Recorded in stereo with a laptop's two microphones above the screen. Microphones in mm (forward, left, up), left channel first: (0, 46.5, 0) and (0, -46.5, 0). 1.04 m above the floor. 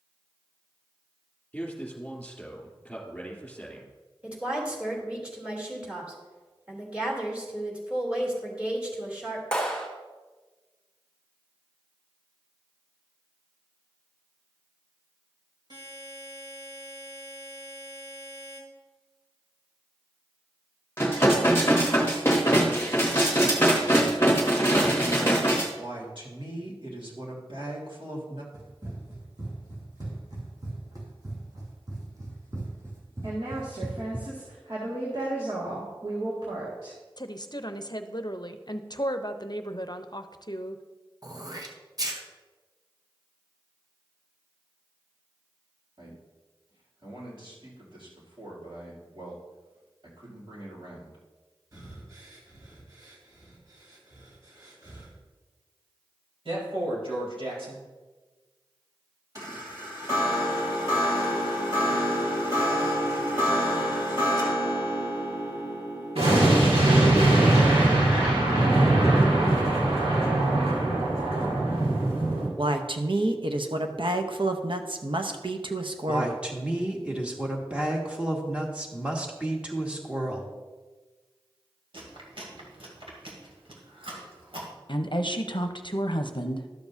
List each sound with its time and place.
1.5 s a man speaking: 10° left (ahead or behind), 2.5 m
4.2 s a woman speaking: 15° right (ahead or behind), 3 m
9.5 s a clap: 10° left (ahead or behind), 1.1 m
15.7 s a buzzer: 55° right (ahead or behind), 3.5 m
21.0 s dishes clattering: 25° left (ahead or behind), 1.0 m
25.8 s a woman speaking: 55° right (ahead or behind), 1.9 m
28.5 s running footsteps: 45° right (ahead or behind), 4.5 m; by 34.2 s 20° right (ahead or behind), 1.4 m
33.2 s a woman speaking: 55° right (ahead or behind), 2 m
37.2 s a woman speaking: 45° left (ahead or behind), 0.6 m
41.2 s throat clearing: 40° right (ahead or behind), 0.8 m
46.0 s a man speaking: 55° right (ahead or behind), 2.5 m
51.7 s breathing: 40° right (ahead or behind), 1.8 m
56.5 s a man speaking: 75° right (ahead or behind), 4.5 m
59.4 s a chime: 35° right (ahead or behind), 2 m
66.2 s an explosion: 80° right, 2.5 m
72.6 s a woman speaking: 60° right (ahead or behind), 0.9 m
76.1 s a woman speaking: 15° right (ahead or behind), 1.6 m
81.9 s chewing: 70° right (ahead or behind), 2 m
84.9 s a woman speaking: 55° left (ahead or behind), 0.7 m